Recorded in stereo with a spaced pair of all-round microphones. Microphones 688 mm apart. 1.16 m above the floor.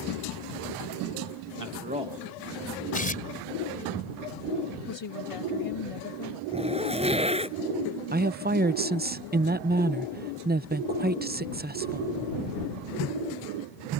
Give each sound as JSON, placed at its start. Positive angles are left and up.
{"t": 1.6, "sound": "a man speaking", "side_deg": -30}
{"t": 2.9, "sound": "tearing paper", "side_deg": 10}
{"t": 4.9, "sound": "a woman speaking", "side_deg": 50}
{"t": 6.5, "sound": "a zipper", "side_deg": -10}
{"t": 8.1, "sound": "a woman speaking", "side_deg": -15}